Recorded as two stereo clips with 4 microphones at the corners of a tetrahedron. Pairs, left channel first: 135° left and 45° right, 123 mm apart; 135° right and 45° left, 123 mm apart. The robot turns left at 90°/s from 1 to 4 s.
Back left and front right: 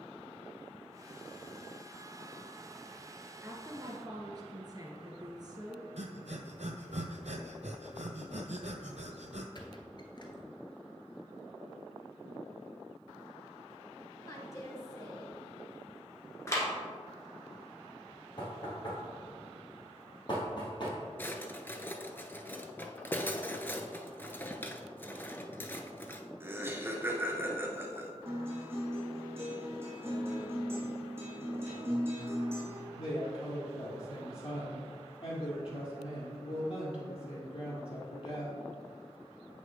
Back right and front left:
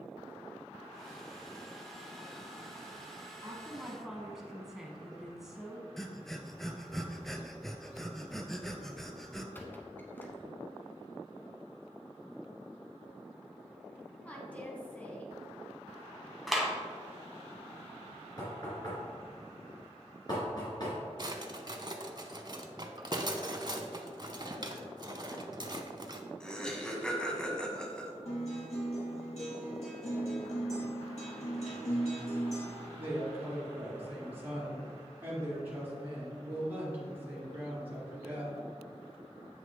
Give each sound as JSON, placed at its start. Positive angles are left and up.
{"t": 3.4, "sound": "a woman speaking", "azimuth_deg": 10, "distance_m": 1.3}
{"t": 6.0, "sound": "breathing", "azimuth_deg": -50, "distance_m": 0.6}
{"t": 9.6, "sound": "a squeak", "azimuth_deg": 160, "distance_m": 1.0}
{"t": 14.2, "sound": "a woman speaking", "azimuth_deg": 155, "distance_m": 1.5}
{"t": 16.5, "sound": "a clap", "azimuth_deg": 135, "distance_m": 1.4}
{"t": 18.4, "sound": "knocking", "azimuth_deg": 175, "distance_m": 2.5}
{"t": 21.2, "sound": "a drawer", "azimuth_deg": 75, "distance_m": 0.6}
{"t": 26.4, "sound": "laughter", "azimuth_deg": -65, "distance_m": 1.2}
{"t": 28.2, "sound": "a guitar", "azimuth_deg": -115, "distance_m": 2.5}
{"t": 33.0, "sound": "a woman speaking", "azimuth_deg": 115, "distance_m": 2.5}